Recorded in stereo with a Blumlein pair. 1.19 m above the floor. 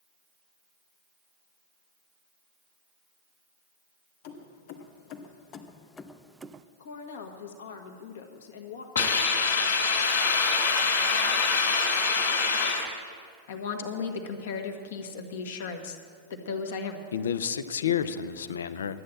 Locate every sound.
4.2 s keys jangling: 50° left, 1.5 m; by 6.7 s 30° right, 0.5 m
6.8 s a woman speaking: 60° left, 1.5 m
8.9 s a hiss: 65° left, 2 m
13.5 s a woman speaking: 55° left, 1.4 m
17.1 s a man speaking: 65° left, 0.6 m